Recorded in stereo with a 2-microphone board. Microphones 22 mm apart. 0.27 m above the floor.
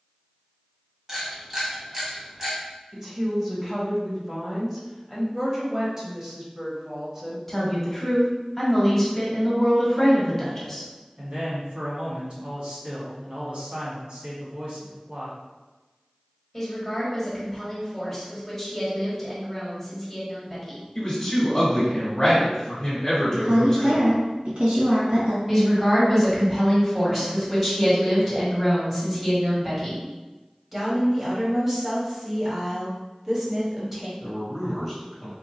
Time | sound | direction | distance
1.1 | a camera shutter | 15° right (ahead or behind) | 1.3 m
2.9 | a woman speaking | 20° right (ahead or behind) | 1.0 m
5.3 | a woman speaking | 20° right (ahead or behind) | 0.9 m
7.5 | a woman speaking | 10° left (ahead or behind) | 1.2 m
11.2 | a man speaking | 60° right (ahead or behind) | 1.7 m
16.5 | a woman speaking | 5° left (ahead or behind) | 1.4 m
20.9 | a man speaking | 15° left (ahead or behind) | 1.0 m
23.3 | a woman speaking | 60° right (ahead or behind) | 1.9 m
25.5 | a woman speaking | 10° right (ahead or behind) | 1.9 m
30.7 | a woman speaking | 15° right (ahead or behind) | 1.1 m
34.2 | a man speaking | 10° right (ahead or behind) | 1.3 m